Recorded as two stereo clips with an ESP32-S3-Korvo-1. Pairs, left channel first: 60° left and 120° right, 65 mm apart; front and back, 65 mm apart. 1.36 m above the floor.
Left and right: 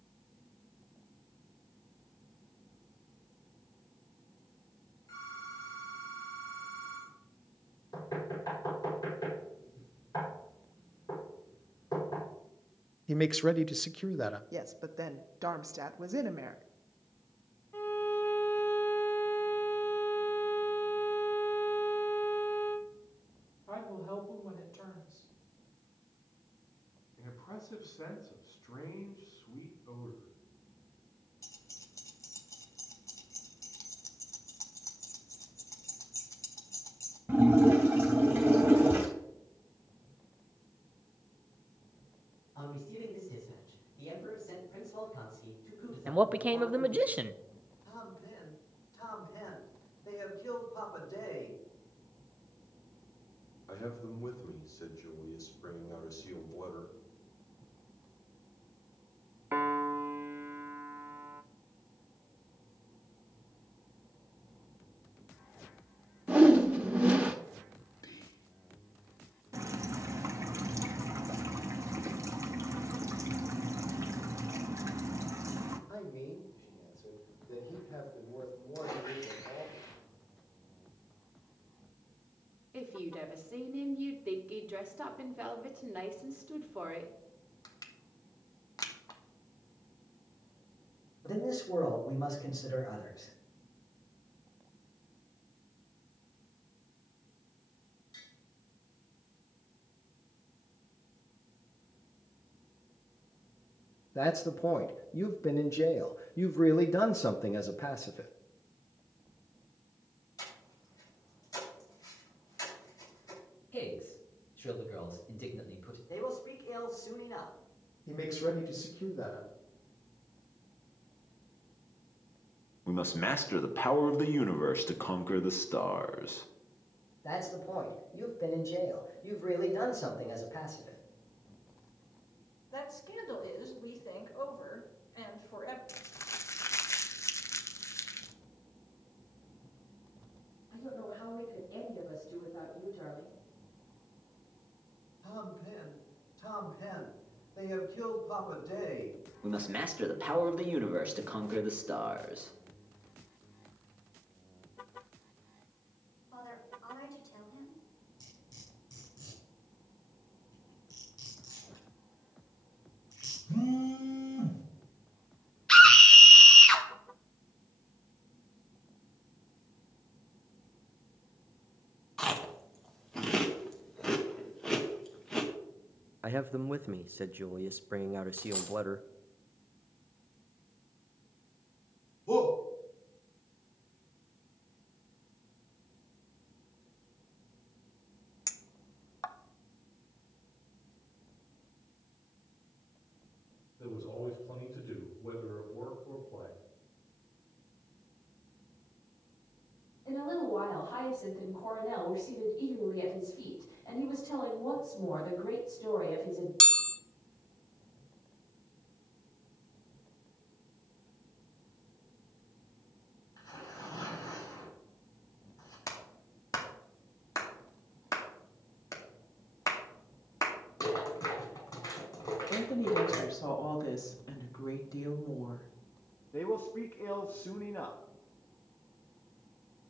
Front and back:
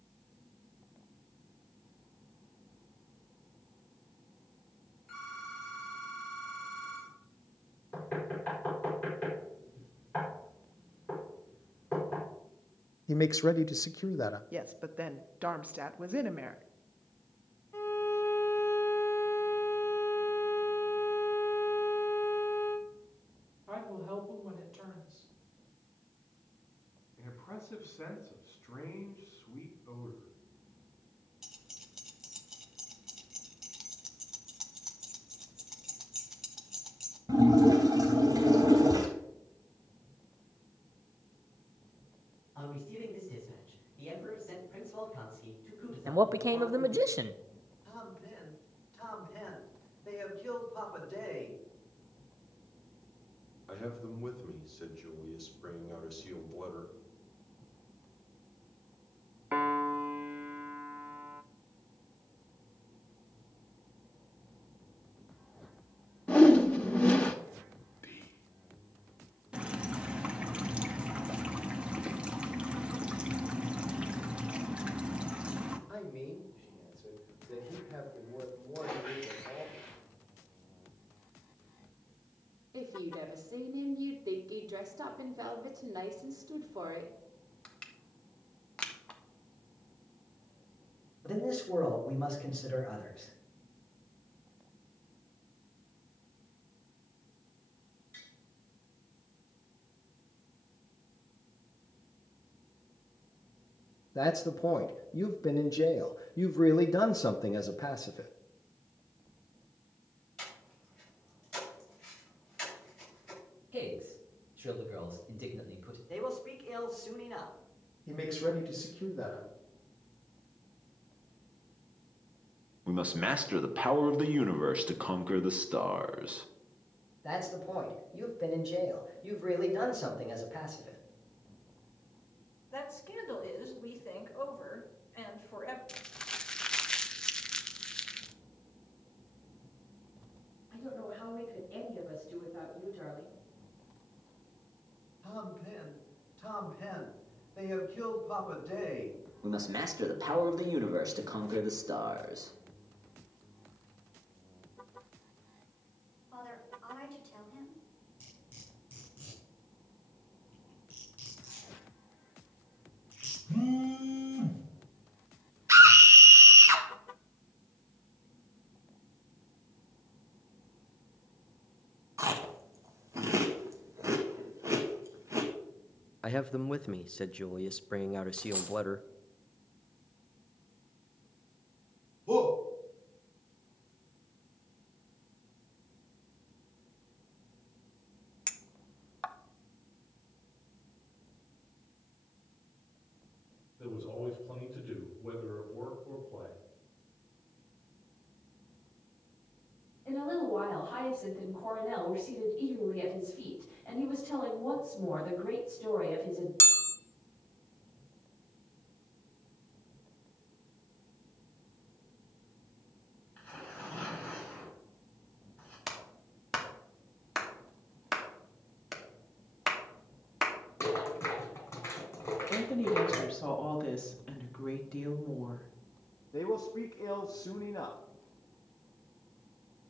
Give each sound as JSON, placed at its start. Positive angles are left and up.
{"t": 5.1, "sound": "a phone ringing", "azimuth_deg": 85, "distance_m": 7.5}
{"t": 7.9, "sound": "knocking", "azimuth_deg": 70, "distance_m": 5.0}
{"t": 13.1, "sound": "a man speaking", "azimuth_deg": -25, "distance_m": 0.5}
{"t": 14.5, "sound": "a woman speaking", "azimuth_deg": -115, "distance_m": 0.8}
{"t": 17.7, "sound": "a violin", "azimuth_deg": 20, "distance_m": 0.7}
{"t": 23.7, "sound": "a woman speaking", "azimuth_deg": 95, "distance_m": 4.5}
{"t": 27.2, "sound": "a man speaking", "azimuth_deg": 50, "distance_m": 3.0}
{"t": 31.4, "sound": "keys jangling", "azimuth_deg": 100, "distance_m": 1.2}
{"t": 37.3, "sound": "a splash", "azimuth_deg": -175, "distance_m": 3.0}
{"t": 42.5, "sound": "a man speaking", "azimuth_deg": 65, "distance_m": 6.0}
{"t": 46.1, "sound": "a man speaking", "azimuth_deg": 180, "distance_m": 0.7}
{"t": 47.9, "sound": "a man speaking", "azimuth_deg": 80, "distance_m": 5.5}
{"t": 53.7, "sound": "a man speaking", "azimuth_deg": 90, "distance_m": 3.0}
{"t": 59.5, "sound": "a piano", "azimuth_deg": -140, "distance_m": 0.5}
{"t": 66.3, "sound": "a whoosh", "azimuth_deg": -60, "distance_m": 1.2}
{"t": 68.0, "sound": "whispering", "azimuth_deg": 50, "distance_m": 0.9}
{"t": 69.5, "sound": "dripping", "azimuth_deg": -110, "distance_m": 0.9}
{"t": 75.9, "sound": "a man speaking", "azimuth_deg": 90, "distance_m": 4.5}
{"t": 78.8, "sound": "a squeak", "azimuth_deg": 75, "distance_m": 3.5}
{"t": 82.7, "sound": "a woman speaking", "azimuth_deg": 170, "distance_m": 2.5}
{"t": 87.7, "sound": "crushing", "azimuth_deg": 75, "distance_m": 1.2}
{"t": 91.2, "sound": "a man speaking", "azimuth_deg": 75, "distance_m": 4.0}
{"t": 98.1, "sound": "tapping", "azimuth_deg": 70, "distance_m": 6.5}
{"t": 104.2, "sound": "a man speaking", "azimuth_deg": 25, "distance_m": 0.8}
{"t": 110.4, "sound": "breathing", "azimuth_deg": 80, "distance_m": 7.0}
{"t": 113.7, "sound": "a man speaking", "azimuth_deg": 120, "distance_m": 3.5}
{"t": 116.1, "sound": "a man speaking", "azimuth_deg": 90, "distance_m": 3.5}
{"t": 118.1, "sound": "a man speaking", "azimuth_deg": 80, "distance_m": 3.0}
{"t": 122.9, "sound": "a man speaking", "azimuth_deg": 110, "distance_m": 1.3}
{"t": 127.2, "sound": "a man speaking", "azimuth_deg": 100, "distance_m": 5.5}
{"t": 132.7, "sound": "a woman speaking", "azimuth_deg": 50, "distance_m": 3.0}
{"t": 135.9, "sound": "crumpling", "azimuth_deg": 75, "distance_m": 0.7}
{"t": 140.7, "sound": "a woman speaking", "azimuth_deg": 65, "distance_m": 6.0}
{"t": 145.2, "sound": "a man speaking", "azimuth_deg": 70, "distance_m": 7.0}
{"t": 149.4, "sound": "a man speaking", "azimuth_deg": 175, "distance_m": 1.6}
{"t": 156.3, "sound": "a woman speaking", "azimuth_deg": 80, "distance_m": 6.5}
{"t": 158.2, "sound": "cutlery clinking", "azimuth_deg": 65, "distance_m": 7.5}
{"t": 163.5, "sound": "a phone buzzing", "azimuth_deg": 75, "distance_m": 7.0}
{"t": 165.7, "sound": "a scream", "azimuth_deg": 140, "distance_m": 1.6}
{"t": 172.2, "sound": "chewing", "azimuth_deg": 145, "distance_m": 1.5}
{"t": 176.2, "sound": "a man speaking", "azimuth_deg": -70, "distance_m": 0.5}
{"t": 178.4, "sound": "a dropped coin", "azimuth_deg": 125, "distance_m": 1.3}
{"t": 182.3, "sound": "a shout", "azimuth_deg": 110, "distance_m": 4.5}
{"t": 188.5, "sound": "a clink", "azimuth_deg": 70, "distance_m": 0.6}
{"t": 193.8, "sound": "a man speaking", "azimuth_deg": 90, "distance_m": 7.0}
{"t": 200.1, "sound": "a woman speaking", "azimuth_deg": 70, "distance_m": 7.0}
{"t": 206.6, "sound": "a chime", "azimuth_deg": -10, "distance_m": 0.6}
{"t": 213.4, "sound": "tearing paper", "azimuth_deg": 70, "distance_m": 6.0}
{"t": 215.9, "sound": "a clap", "azimuth_deg": 90, "distance_m": 2.0}
{"t": 220.8, "sound": "a rattle", "azimuth_deg": 45, "distance_m": 3.0}
{"t": 222.5, "sound": "a woman speaking", "azimuth_deg": 75, "distance_m": 2.5}
{"t": 226.3, "sound": "a man speaking", "azimuth_deg": 15, "distance_m": 1.1}